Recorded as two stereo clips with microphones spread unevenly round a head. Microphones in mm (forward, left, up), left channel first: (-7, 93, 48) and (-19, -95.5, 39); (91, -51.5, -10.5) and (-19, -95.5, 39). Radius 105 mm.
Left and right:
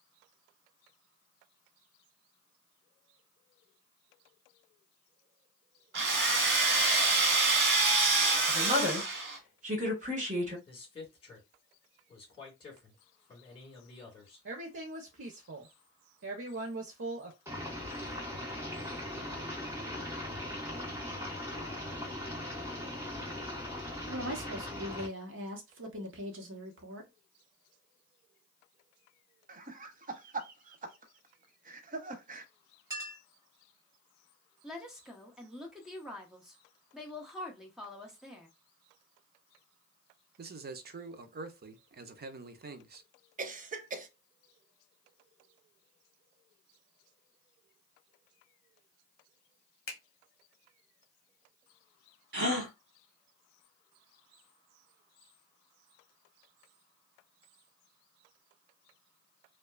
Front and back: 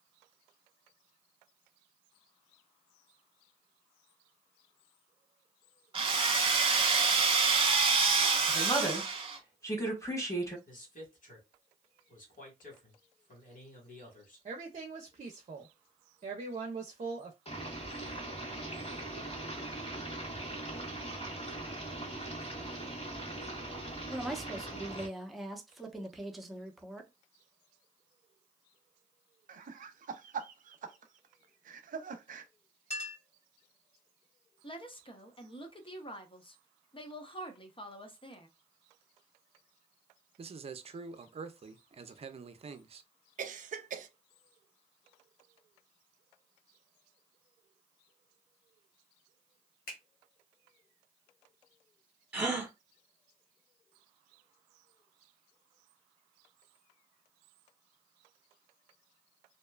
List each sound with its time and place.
5.9 s a drill: 120° right, 0.9 m
8.5 s a woman speaking: 40° right, 1.5 m
10.7 s a man speaking: 20° left, 1.7 m
14.4 s a woman speaking: 110° right, 0.7 m
17.4 s boiling: 15° right, 1.7 m
24.1 s a woman speaking: 65° right, 0.9 m
29.5 s laughter: 140° right, 0.6 m
32.9 s a clink: 20° right, 2 m
34.6 s a woman speaking: 10° right, 0.7 m
40.4 s a man speaking: 105° right, 0.6 m
43.4 s a cough: 135° right, 0.6 m
49.9 s a finger snap: 55° left, 0.8 m
52.3 s a gasp: 110° right, 1.5 m